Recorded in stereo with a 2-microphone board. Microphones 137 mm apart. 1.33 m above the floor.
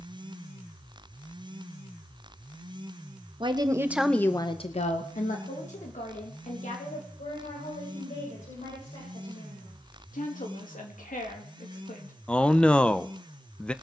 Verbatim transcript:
Why didn't you tell me you wanted to go? And let Go to the garden and gather the during our holidays in Vegas, we might expect such a miracle. Gentleness and care, explained Oh no.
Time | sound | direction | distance
3.4 | a woman speaking | 40° right (ahead or behind) | 1.1 m
5.5 | a woman speaking | 60° left (ahead or behind) | 2 m
7.2 | a woman speaking | 65° left (ahead or behind) | 5 m
10.1 | a woman speaking | 75° left (ahead or behind) | 2.5 m
12.3 | a man speaking | 5° left (ahead or behind) | 0.5 m